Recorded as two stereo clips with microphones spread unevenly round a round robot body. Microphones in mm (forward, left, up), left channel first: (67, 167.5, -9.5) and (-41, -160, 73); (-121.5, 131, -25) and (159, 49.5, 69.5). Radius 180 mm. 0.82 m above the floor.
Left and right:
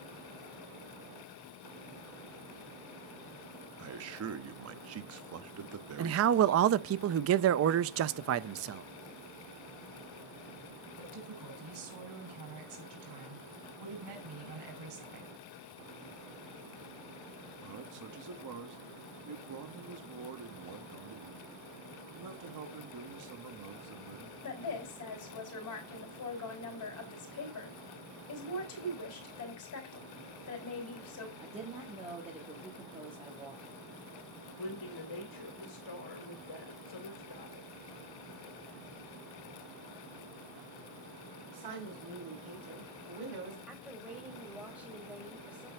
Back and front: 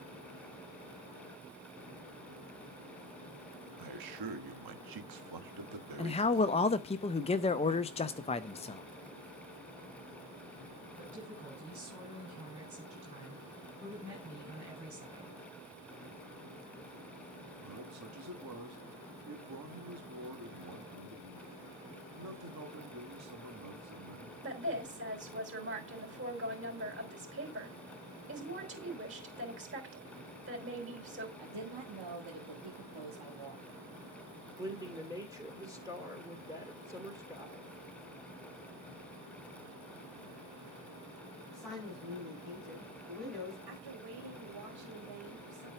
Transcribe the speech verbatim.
I assure you, my cheeks flushed at the very... And how will all the people who give their orders justify themselves? Difficulties Sora will encounter at such a time would have met me on every side. But such as it was, it brought him his reward in one way. Enough to help him lose someone else. But this, as was remarked in the foregoing number of this paper, is more to be wished than expected, that it may be so. Did not know that it would recompose my walking, blending the nature of the star with that of summer sky. Sun was really painted. The windows, after waiting and watching the rain for some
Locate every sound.
3.8 s a man speaking: 55° right, 1.1 m
6.0 s a man speaking: 160° right, 0.5 m
11.0 s a woman speaking: 80° right, 6 m
17.6 s a man speaking: 65° right, 1.5 m
24.4 s a woman speaking: 30° left, 4 m
31.4 s a woman speaking: 30° right, 1.6 m
34.6 s a man speaking: 65° left, 3 m
41.5 s a man speaking: 110° right, 5 m
43.7 s a woman speaking: 20° right, 2.5 m